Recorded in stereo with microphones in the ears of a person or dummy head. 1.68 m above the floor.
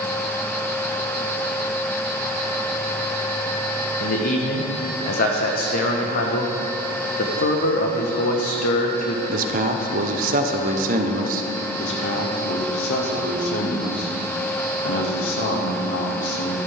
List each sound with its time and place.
4.0 s a man speaking: 60° left (ahead or behind), 1.3 m
9.3 s a man speaking: 50° right (ahead or behind), 1.2 m
11.8 s a man speaking: 80° left, 2 m